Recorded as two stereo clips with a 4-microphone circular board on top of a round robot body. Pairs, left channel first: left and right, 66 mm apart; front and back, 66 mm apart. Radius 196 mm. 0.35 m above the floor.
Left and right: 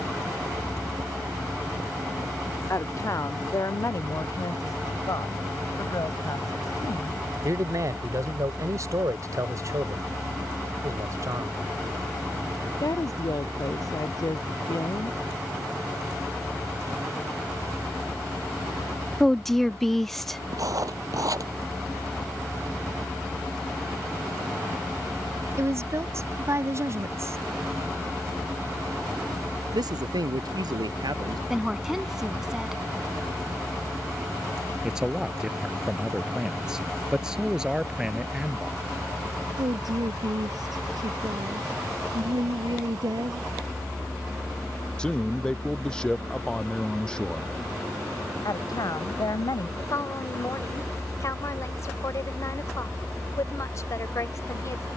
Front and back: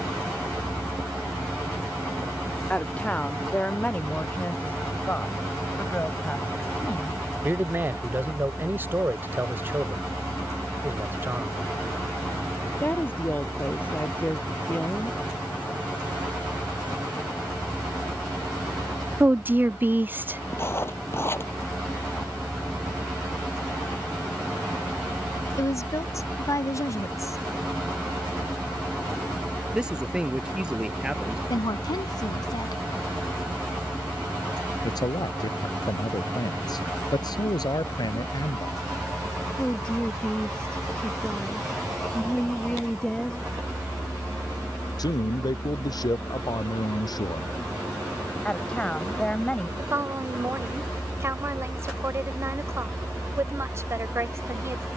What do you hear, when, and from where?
2.7 s a woman speaking: 65° left; by 7.2 s 60° left
7.4 s a man speaking: 125° right
12.8 s a woman speaking: 60° left
19.2 s a woman speaking: 175° left
20.5 s writing: 55° right
25.6 s a woman speaking: 45° right
29.7 s a man speaking: 105° right
31.5 s a woman speaking: 5° right
34.8 s a man speaking: 10° right
39.6 s a woman speaking: 80° right
45.0 s a man speaking: 10° left
48.5 s a woman speaking: 70° left
49.8 s a woman speaking: 130° left